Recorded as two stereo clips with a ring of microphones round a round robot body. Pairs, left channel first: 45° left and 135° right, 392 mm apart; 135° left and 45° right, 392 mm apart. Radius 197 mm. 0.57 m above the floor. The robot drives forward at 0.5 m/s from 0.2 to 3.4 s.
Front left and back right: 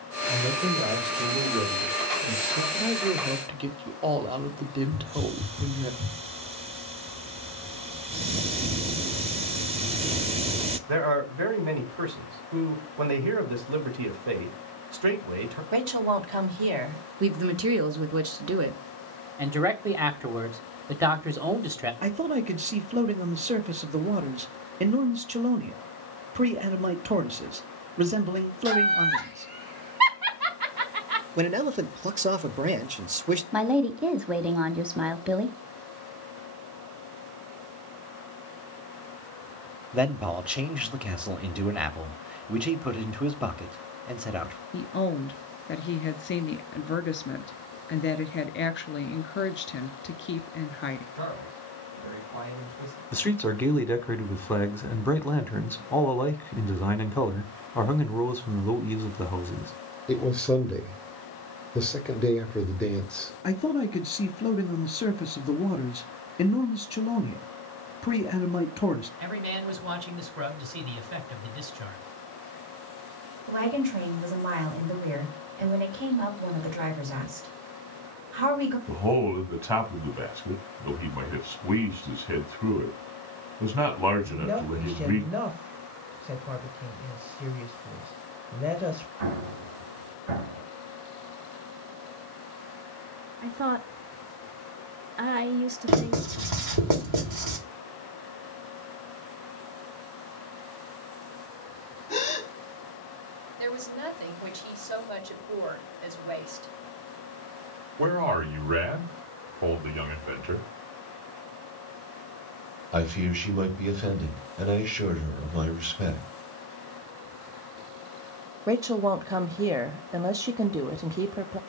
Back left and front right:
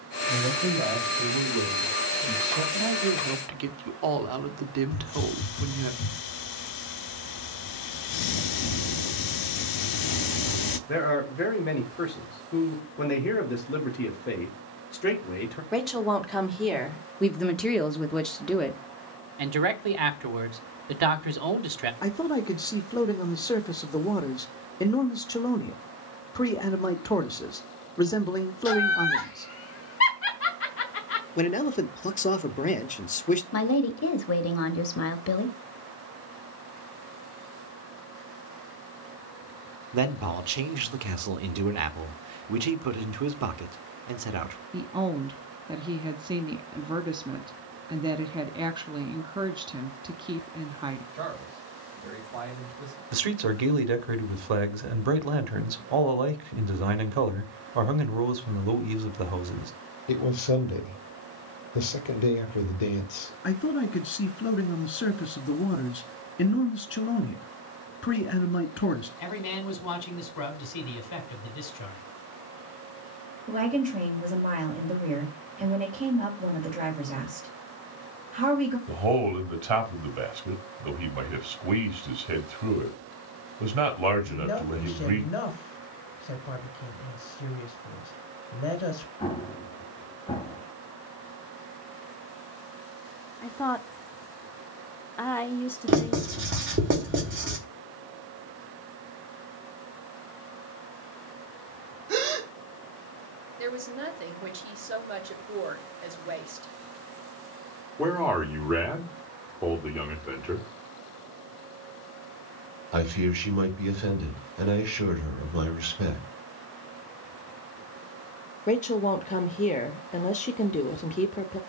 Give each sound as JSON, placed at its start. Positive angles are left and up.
{"t": 0.3, "sound": "a man speaking", "azimuth_deg": -50, "distance_m": 2.5}
{"t": 2.7, "sound": "a woman speaking", "azimuth_deg": -45, "distance_m": 1.2}
{"t": 4.9, "sound": "a hiss", "azimuth_deg": 155, "distance_m": 0.6}
{"t": 10.9, "sound": "a man speaking", "azimuth_deg": -160, "distance_m": 2.0}
{"t": 15.7, "sound": "a woman speaking", "azimuth_deg": -135, "distance_m": 1.8}
{"t": 17.2, "sound": "a woman speaking", "azimuth_deg": -135, "distance_m": 0.7}
{"t": 19.4, "sound": "a man speaking", "azimuth_deg": -55, "distance_m": 1.1}
{"t": 22.0, "sound": "a man speaking", "azimuth_deg": -165, "distance_m": 0.9}
{"t": 28.6, "sound": "laughter", "azimuth_deg": -165, "distance_m": 1.6}
{"t": 31.4, "sound": "a man speaking", "azimuth_deg": 180, "distance_m": 0.6}
{"t": 33.5, "sound": "a woman speaking", "azimuth_deg": 140, "distance_m": 0.9}
{"t": 39.9, "sound": "a man speaking", "azimuth_deg": -50, "distance_m": 0.9}
{"t": 44.7, "sound": "a woman speaking", "azimuth_deg": 25, "distance_m": 1.0}
{"t": 51.1, "sound": "a man speaking", "azimuth_deg": -85, "distance_m": 3.0}
{"t": 53.1, "sound": "a man speaking", "azimuth_deg": -40, "distance_m": 1.2}
{"t": 60.1, "sound": "a man speaking", "azimuth_deg": 130, "distance_m": 2.0}
{"t": 63.4, "sound": "a man speaking", "azimuth_deg": 110, "distance_m": 1.2}
{"t": 69.2, "sound": "a man speaking", "azimuth_deg": 170, "distance_m": 3.0}
{"t": 73.5, "sound": "a woman speaking", "azimuth_deg": -115, "distance_m": 2.5}
{"t": 78.9, "sound": "a man speaking", "azimuth_deg": -50, "distance_m": 3.0}
{"t": 84.2, "sound": "a woman speaking", "azimuth_deg": 140, "distance_m": 2.5}
{"t": 89.2, "sound": "an explosion", "azimuth_deg": -145, "distance_m": 1.6}
{"t": 93.4, "sound": "a woman speaking", "azimuth_deg": -150, "distance_m": 0.8}
{"t": 95.9, "sound": "writing", "azimuth_deg": -105, "distance_m": 2.5}
{"t": 102.1, "sound": "a gasp", "azimuth_deg": -30, "distance_m": 0.9}
{"t": 103.6, "sound": "a woman speaking", "azimuth_deg": -105, "distance_m": 2.0}
{"t": 108.0, "sound": "a man speaking", "azimuth_deg": -130, "distance_m": 1.8}
{"t": 112.9, "sound": "a man speaking", "azimuth_deg": -65, "distance_m": 3.0}
{"t": 118.7, "sound": "a woman speaking", "azimuth_deg": 160, "distance_m": 0.7}